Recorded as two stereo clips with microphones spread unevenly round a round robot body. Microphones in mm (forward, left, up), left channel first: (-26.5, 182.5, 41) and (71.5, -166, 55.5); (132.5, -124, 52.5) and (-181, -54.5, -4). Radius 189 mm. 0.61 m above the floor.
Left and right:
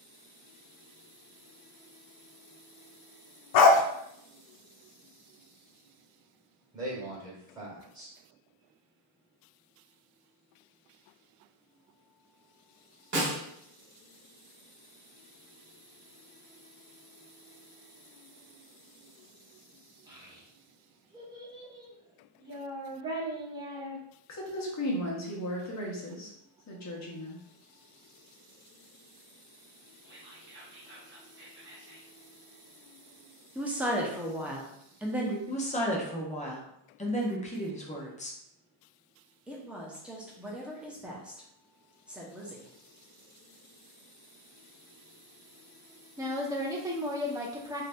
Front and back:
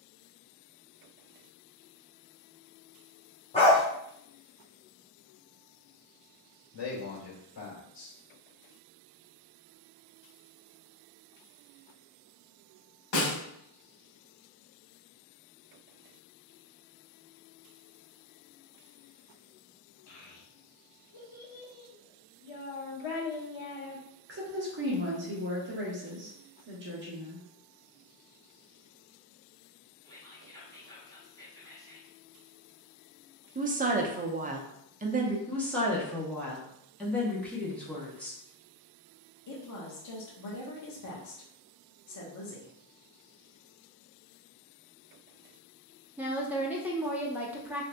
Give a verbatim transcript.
They want it fast. You're running out. Except those green ones he wore at the races, said Georgina. He was silent for a while, and then he was silent for a while, and then repeated his words. It was just whatever is best, said Lizzie. Now, is there anything more you'd like to practice?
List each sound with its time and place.
3.5 s a dog barking: 65° left, 0.5 m
6.7 s a man speaking: 5° left, 2.0 m
13.1 s a snare drum: 15° right, 1.7 m
20.1 s a child speaking: 5° left, 1.5 m
24.3 s a woman speaking: 130° left, 1.0 m
30.0 s whispering: 100° right, 1.3 m
33.5 s a woman speaking: 160° right, 0.7 m
35.5 s a woman speaking: 95° left, 0.8 m
39.5 s a woman speaking: 15° left, 0.8 m
46.2 s a woman speaking: 145° right, 0.5 m